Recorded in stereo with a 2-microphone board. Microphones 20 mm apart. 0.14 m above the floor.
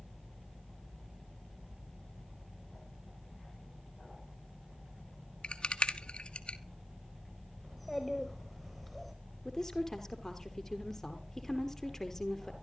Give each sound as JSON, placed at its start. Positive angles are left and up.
{"t": 5.4, "sound": "a rattle", "side_deg": 50, "distance_m": 1.1}
{"t": 7.6, "sound": "a child speaking", "side_deg": 5, "distance_m": 4.5}
{"t": 9.4, "sound": "a woman speaking", "side_deg": 15, "distance_m": 3.0}